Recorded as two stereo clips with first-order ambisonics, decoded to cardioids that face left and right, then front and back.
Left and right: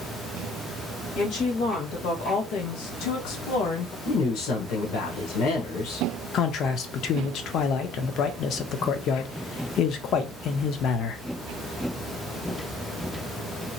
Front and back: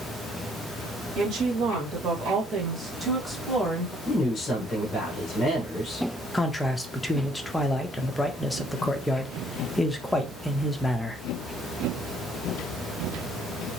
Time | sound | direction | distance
1.1 | a woman speaking | 130° left | 1.8 m
4.0 | a woman speaking | 75° left | 0.9 m
6.3 | a man speaking | 80° left | 0.5 m